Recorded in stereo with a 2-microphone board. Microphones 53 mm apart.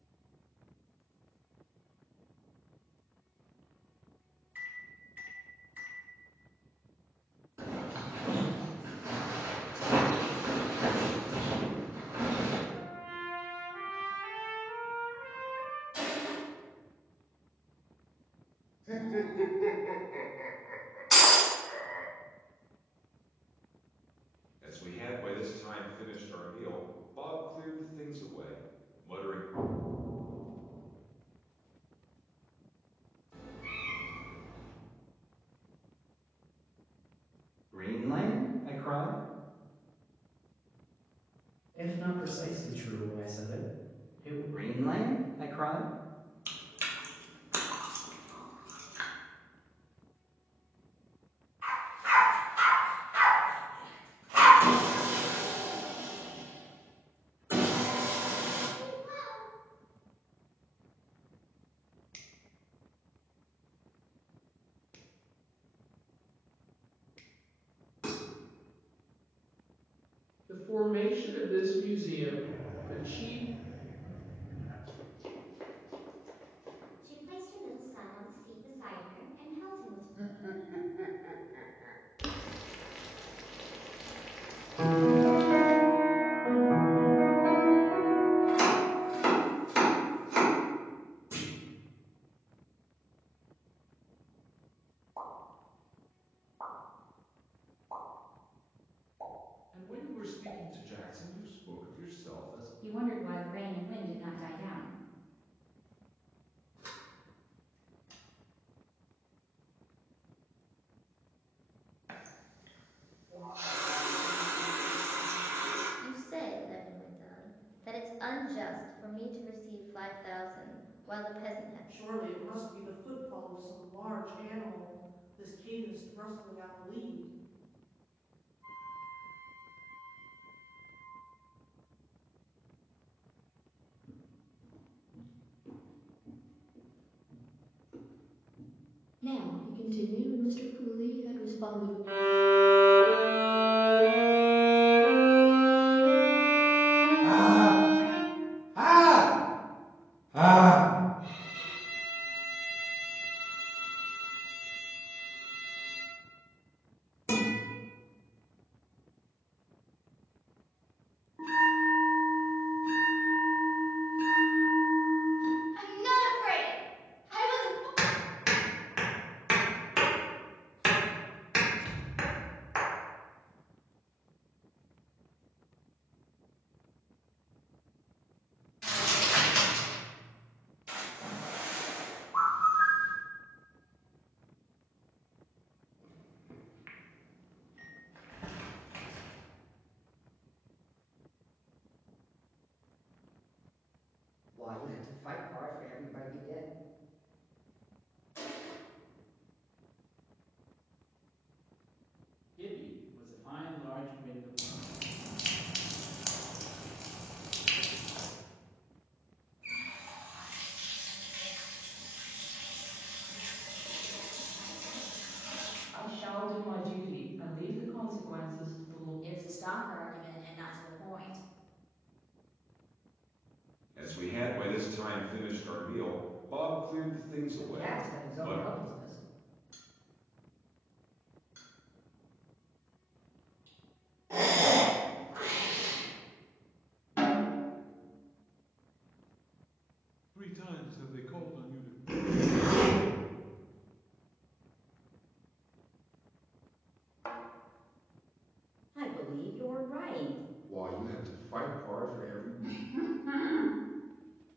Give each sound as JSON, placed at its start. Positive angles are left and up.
{"t": 4.5, "sound": "a microwave", "side_deg": -30, "distance_m": 0.6}
{"t": 7.6, "sound": "a zipper", "side_deg": -55, "distance_m": 1.2}
{"t": 12.7, "sound": "a trumpet", "side_deg": 5, "distance_m": 1.4}
{"t": 15.9, "sound": "crushing", "side_deg": -20, "distance_m": 1.6}
{"t": 18.9, "sound": "laughter", "side_deg": 30, "distance_m": 0.7}
{"t": 21.1, "sound": "breaking glass", "side_deg": 5, "distance_m": 0.8}
{"t": 24.6, "sound": "a man speaking", "side_deg": 20, "distance_m": 1.0}
{"t": 29.5, "sound": "an explosion", "side_deg": -5, "distance_m": 1.4}
{"t": 33.3, "sound": "a cat meowing", "side_deg": 20, "distance_m": 0.9}
{"t": 37.7, "sound": "a man speaking", "side_deg": 5, "distance_m": 1.7}
{"t": 41.8, "sound": "a man speaking", "side_deg": 30, "distance_m": 1.4}
{"t": 44.5, "sound": "a man speaking", "side_deg": -20, "distance_m": 0.9}
{"t": 46.5, "sound": "chewing", "side_deg": -50, "distance_m": 0.5}
{"t": 51.6, "sound": "a dog barking", "side_deg": -40, "distance_m": 1.1}
{"t": 54.6, "sound": "sawing", "side_deg": -45, "distance_m": 0.7}
{"t": 58.8, "sound": "a child speaking", "side_deg": -30, "distance_m": 1.5}
{"t": 62.1, "sound": "a finger snap", "side_deg": 30, "distance_m": 0.5}
{"t": 68.0, "sound": "dishes clattering", "side_deg": 20, "distance_m": 1.8}
{"t": 70.5, "sound": "a woman speaking", "side_deg": -45, "distance_m": 1.0}
{"t": 72.4, "sound": "breathing", "side_deg": -55, "distance_m": 1.0}
{"t": 74.9, "sound": "running footsteps", "side_deg": 10, "distance_m": 1.1}
{"t": 77.0, "sound": "a woman speaking", "side_deg": -45, "distance_m": 2.0}
{"t": 80.2, "sound": "laughter", "side_deg": -30, "distance_m": 0.6}
{"t": 82.2, "sound": "boiling", "side_deg": -5, "distance_m": 0.5}
{"t": 84.8, "sound": "a piano", "side_deg": -65, "distance_m": 1.4}
{"t": 88.5, "sound": "chopping", "side_deg": 0, "distance_m": 1.2}
{"t": 91.3, "sound": "a clunk", "side_deg": -50, "distance_m": 1.2}
{"t": 95.2, "sound": "a pop", "side_deg": -65, "distance_m": 1.3}
{"t": 99.7, "sound": "a man speaking", "side_deg": 0, "distance_m": 0.7}
{"t": 102.8, "sound": "a woman speaking", "side_deg": -35, "distance_m": 1.3}
{"t": 106.8, "sound": "a sliding door", "side_deg": -50, "distance_m": 1.2}
{"t": 112.1, "sound": "a running tap", "side_deg": -50, "distance_m": 0.5}
{"t": 116.0, "sound": "a woman speaking", "side_deg": 15, "distance_m": 0.6}
{"t": 121.9, "sound": "a woman speaking", "side_deg": -30, "distance_m": 1.5}
{"t": 128.6, "sound": "a flute", "side_deg": -55, "distance_m": 1.1}
{"t": 133.9, "sound": "footsteps", "side_deg": 40, "distance_m": 1.0}
{"t": 139.2, "sound": "a woman speaking", "side_deg": 30, "distance_m": 0.6}
{"t": 142.1, "sound": "a violin", "side_deg": -55, "distance_m": 0.6}
{"t": 147.2, "sound": "a scream", "side_deg": -10, "distance_m": 0.7}
{"t": 151.2, "sound": "a violin", "side_deg": -5, "distance_m": 1.7}
{"t": 157.3, "sound": "a guitar", "side_deg": 55, "distance_m": 0.9}
{"t": 161.4, "sound": "a bell", "side_deg": -40, "distance_m": 0.9}
{"t": 165.8, "sound": "a shout", "side_deg": 5, "distance_m": 1.3}
{"t": 168.0, "sound": "hammering", "side_deg": -5, "distance_m": 1.4}
{"t": 171.8, "sound": "a thud", "side_deg": -15, "distance_m": 0.7}
{"t": 178.8, "sound": "crumpling", "side_deg": 10, "distance_m": 1.9}
{"t": 180.9, "sound": "a splash", "side_deg": -25, "distance_m": 1.4}
{"t": 182.3, "sound": "a bird", "side_deg": 25, "distance_m": 0.6}
{"t": 186.0, "sound": "a microwave", "side_deg": -40, "distance_m": 0.6}
{"t": 188.2, "sound": "crumpling", "side_deg": -45, "distance_m": 0.8}
{"t": 194.6, "sound": "a man speaking", "side_deg": 0, "distance_m": 1.6}
{"t": 198.3, "sound": "crushing", "side_deg": 50, "distance_m": 0.9}
{"t": 202.6, "sound": "a man speaking", "side_deg": -20, "distance_m": 1.3}
{"t": 204.6, "sound": "dripping", "side_deg": 5, "distance_m": 0.7}
{"t": 209.6, "sound": "a running tap", "side_deg": -35, "distance_m": 0.8}
{"t": 215.9, "sound": "a woman speaking", "side_deg": -65, "distance_m": 1.4}
{"t": 219.2, "sound": "a woman speaking", "side_deg": 10, "distance_m": 1.4}
{"t": 224.0, "sound": "a man speaking", "side_deg": -40, "distance_m": 1.0}
{"t": 227.6, "sound": "a man speaking", "side_deg": -40, "distance_m": 1.2}
{"t": 229.7, "sound": "a bell", "side_deg": -45, "distance_m": 1.5}
{"t": 234.3, "sound": "breathing", "side_deg": -60, "distance_m": 1.1}
{"t": 237.2, "sound": "a snare drum", "side_deg": 45, "distance_m": 1.4}
{"t": 240.3, "sound": "a man speaking", "side_deg": 30, "distance_m": 0.5}
{"t": 242.1, "sound": "a zipper", "side_deg": 10, "distance_m": 1.7}
{"t": 247.2, "sound": "a thud", "side_deg": 60, "distance_m": 0.7}
{"t": 248.9, "sound": "a woman speaking", "side_deg": -15, "distance_m": 1.0}
{"t": 250.7, "sound": "a man speaking", "side_deg": 10, "distance_m": 1.0}
{"t": 252.6, "sound": "laughter", "side_deg": -45, "distance_m": 0.9}